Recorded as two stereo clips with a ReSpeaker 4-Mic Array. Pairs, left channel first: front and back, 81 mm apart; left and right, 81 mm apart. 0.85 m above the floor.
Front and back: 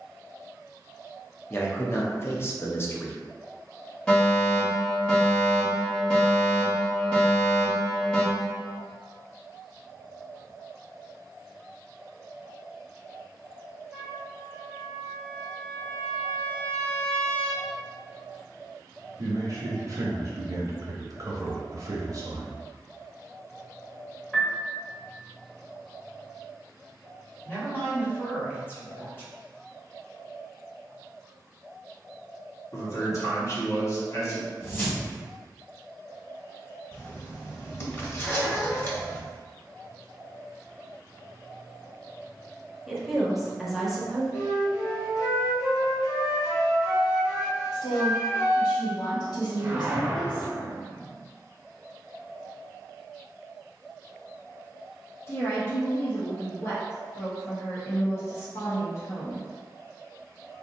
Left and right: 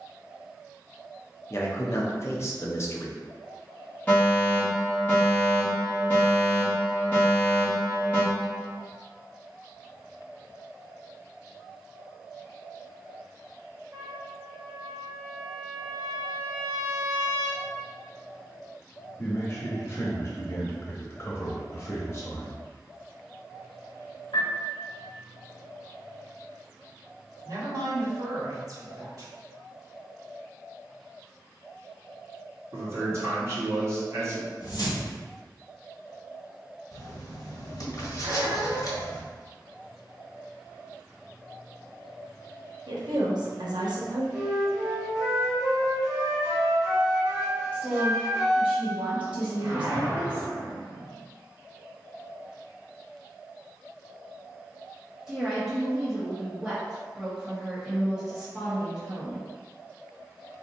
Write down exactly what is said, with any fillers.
Yet I could not face the mystery. The emaciated fingers began to cover up the fatal sign. Never mind the fur, answered Butch. The third time she was, as you... It feels as I suppose. So, did she want to see her someplace? Dear, I do believe it will be wet, broke from her in the most desponding tone.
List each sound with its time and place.
1.5 s a man speaking: 50° left, 0.7 m
4.1 s a fire alarm: 50° left, 1.7 m
13.9 s a trumpet: 80° right, 1.0 m
19.2 s a man speaking: 145° left, 0.7 m
24.3 s a piano: 80° left, 0.8 m
27.4 s a woman speaking: 55° right, 1.4 m
32.7 s a man speaking: 40° right, 1.2 m
34.6 s a whoosh: 60° left, 1.1 m
36.9 s writing: 55° left, 1.3 m
38.2 s a squeak: 75° right, 0.7 m
42.9 s a woman speaking: 90° right, 0.9 m
44.3 s a flute: 5° right, 1.9 m
47.7 s a woman speaking: 15° right, 1.4 m
49.6 s a whoosh: 110° right, 0.8 m
55.3 s a woman speaking: 15° right, 1.0 m